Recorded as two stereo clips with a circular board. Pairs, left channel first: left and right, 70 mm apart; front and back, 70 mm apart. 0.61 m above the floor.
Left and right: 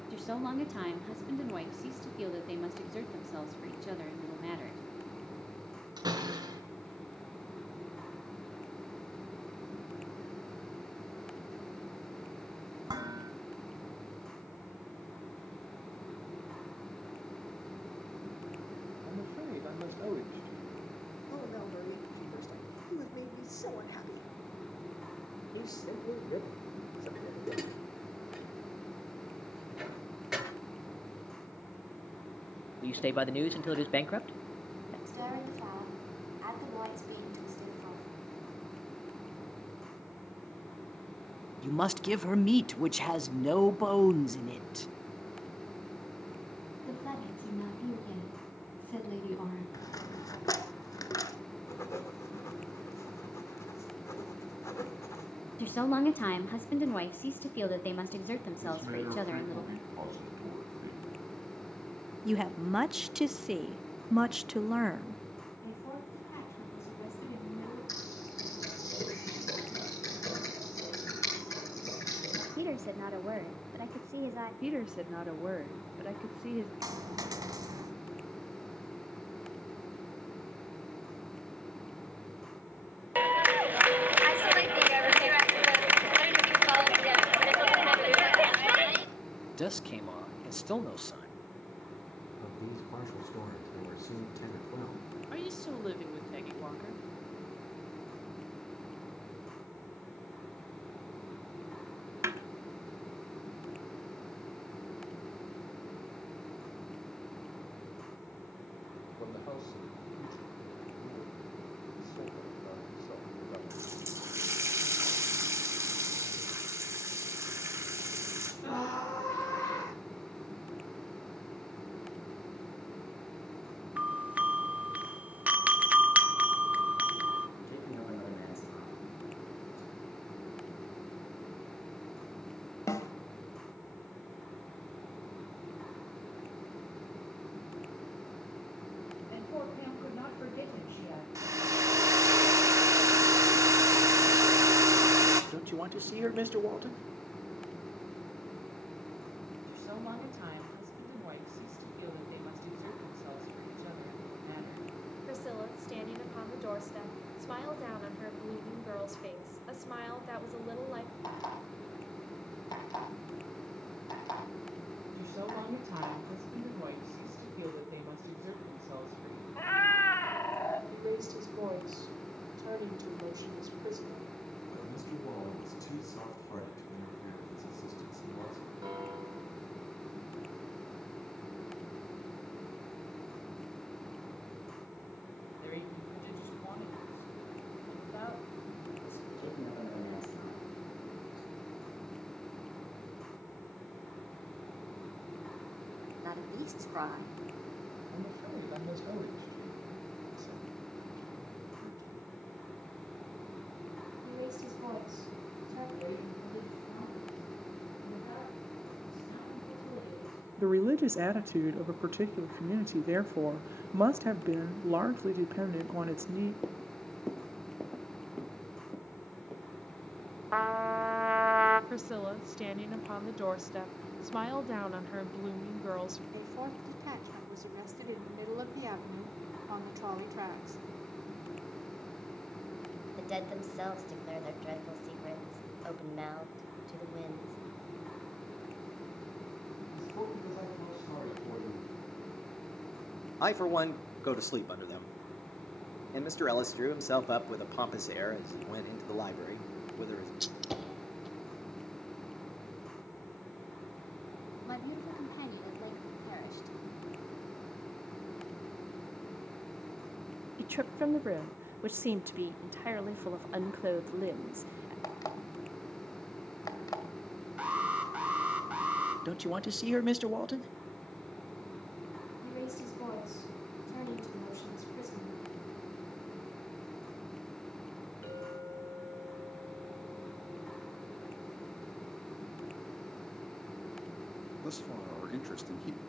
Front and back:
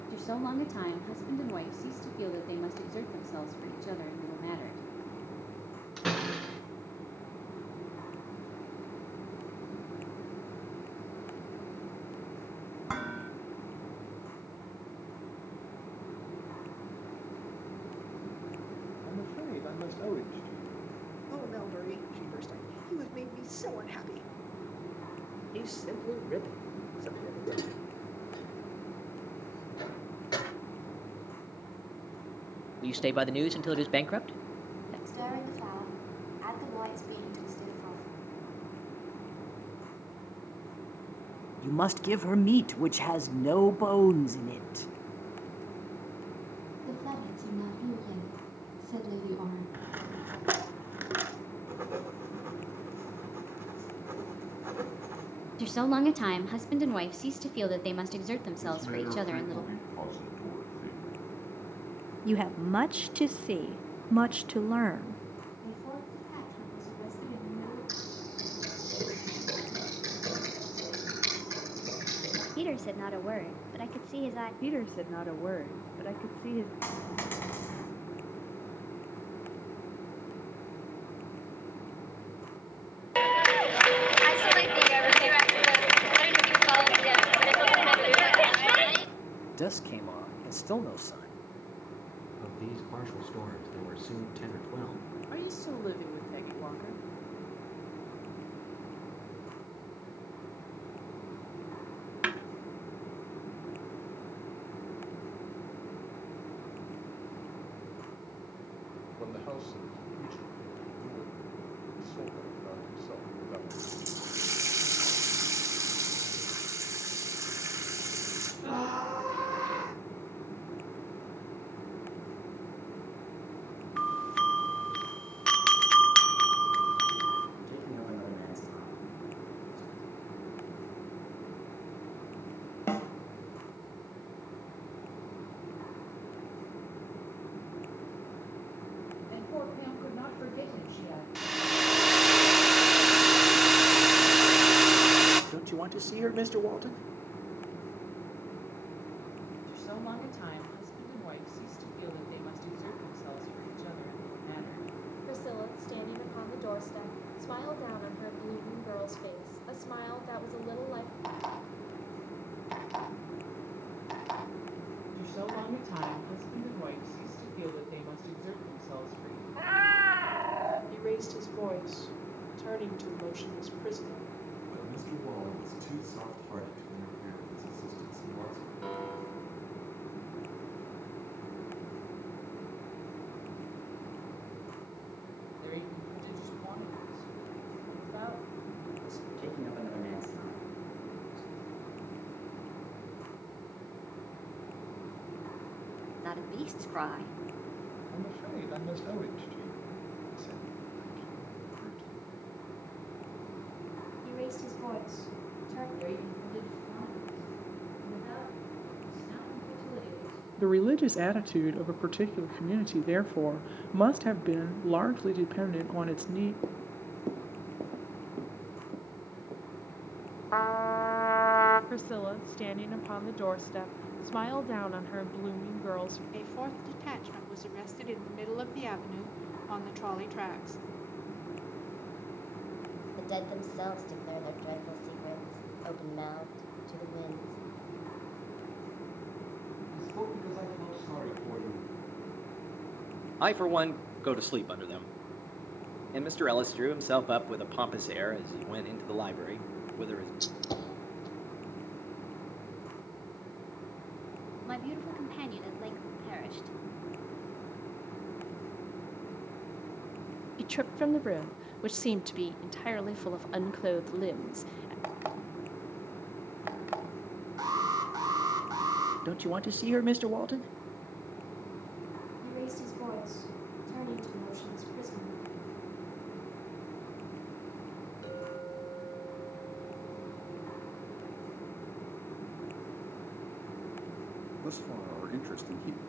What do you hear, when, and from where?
0.1 s a woman speaking: straight ahead, 1.1 m
6.0 s a door slam: 85° right, 5.5 m
12.9 s dishes clattering: 100° right, 3.5 m
19.1 s a man speaking: 45° right, 1.3 m
21.3 s a man speaking: 80° left, 1.6 m
25.5 s a man speaking: 85° left, 2.5 m
27.1 s dishes clattering: 5° right, 7.5 m
32.8 s a man speaking: 75° left, 0.6 m
35.1 s a woman speaking: 135° right, 4.5 m
41.6 s a man speaking: 10° left, 0.6 m
46.9 s a woman speaking: 160° left, 4 m
49.7 s a dropped coin: 120° left, 1.3 m
51.7 s writing: 130° left, 2 m
55.6 s a woman speaking: 75° left, 1.2 m
58.6 s a man speaking: 50° right, 3 m
62.2 s a woman speaking: 160° right, 0.5 m
65.6 s a woman speaking: 45° left, 4.5 m
67.9 s typing on a keyboard: 135° left, 10 m
72.6 s a woman speaking: 85° right, 1.0 m
74.6 s a woman speaking: 25° right, 0.7 m
76.8 s a dropped coin: 60° right, 2.5 m
83.2 s a clap: 55° right, 0.9 m
89.6 s a man speaking: 15° left, 0.7 m
92.4 s a man speaking: 70° left, 2.5 m
95.3 s a woman speaking: 10° left, 1.5 m
102.2 s a snare drum: 115° right, 1.3 m
109.1 s a man speaking: 95° left, 3 m
113.7 s a running tap: 135° right, 2.5 m
118.6 s a scream: 145° left, 7.5 m
124.0 s a doorbell: 60° right, 1.2 m
127.6 s a man speaking: 145° left, 7 m
132.9 s a snare drum: 50° left, 1.5 m
139.3 s a woman speaking: 40° left, 4 m
141.3 s a hair dryer: 95° right, 1.7 m
145.5 s a man speaking: 140° right, 1.3 m
149.7 s a woman speaking: 40° right, 4 m
155.3 s a woman speaking: straight ahead, 2 m
161.2 s an alarm clock: 95° left, 7.5 m
165.2 s a woman speaking: 130° right, 3 m
169.6 s a cat meowing: 145° left, 1.0 m
170.9 s a woman speaking: 90° right, 2.5 m
174.7 s a man speaking: 125° left, 5.5 m
178.8 s a piano: 85° right, 7.5 m
185.6 s a man speaking: 145° left, 3 m
189.3 s a man speaking: 105° left, 10 m
196.2 s a woman speaking: 110° right, 1.7 m
198.1 s a man speaking: 105° right, 4.5 m
204.2 s a woman speaking: 95° right, 5 m
206.0 s a man speaking: 100° left, 7 m
210.6 s a woman speaking: 120° right, 0.9 m
216.6 s footsteps: 165° right, 1.0 m; by 220.3 s 175° left, 5.5 m
220.5 s a trumpet: 15° right, 0.6 m
221.9 s a woman speaking: 20° right, 0.6 m
226.3 s a woman speaking: 80° right, 1.9 m
233.2 s a woman speaking: straight ahead, 2.5 m
239.9 s a man speaking: 105° left, 4 m
243.4 s a man speaking: 120° left, 0.8 m
250.4 s a gunshot: 5° right, 0.7 m
254.7 s a woman speaking: 105° left, 1.4 m
260.6 s a woman speaking: 70° right, 0.7 m
265.0 s an alarm clock: 120° left, 1.9 m
267.6 s an alarm: 160° right, 4 m
269.2 s a man speaking: 170° right, 0.9 m
272.4 s a woman speaking: 135° left, 7 m
278.2 s a clink: 35° left, 5 m
284.6 s a man speaking: 175° left, 0.8 m